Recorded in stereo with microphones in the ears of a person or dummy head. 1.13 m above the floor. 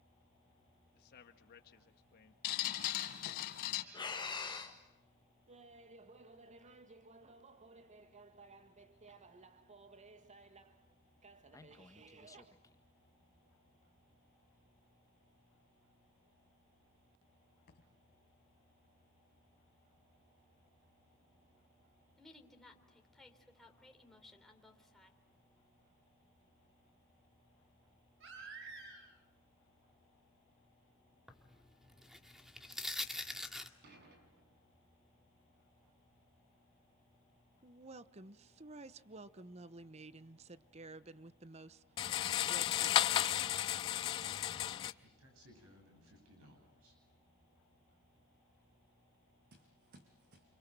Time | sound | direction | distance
0.9 | a man speaking | 55° left (ahead or behind) | 1.4 m
2.4 | dripping | 55° left (ahead or behind) | 1.6 m
3.9 | breathing | 20° left (ahead or behind) | 1.6 m
5.5 | laughter | 40° right (ahead or behind) | 1.2 m
11.5 | a man speaking | 15° left (ahead or behind) | 1.6 m
17.7 | a thud | 55° left (ahead or behind) | 2.5 m
22.2 | a woman speaking | centre (ahead or behind) | 4 m
28.2 | a baby crying | 65° right (ahead or behind) | 7 m
31.3 | tearing paper | 5° right (ahead or behind) | 1.8 m
33.8 | dishes clattering | 60° right (ahead or behind) | 6.5 m
37.6 | a woman speaking | 35° right (ahead or behind) | 0.9 m
42.0 | a rattle | 25° left (ahead or behind) | 0.5 m
45.0 | a man speaking | 85° right | 9 m
49.5 | footsteps | 60° right (ahead or behind) | 3.5 m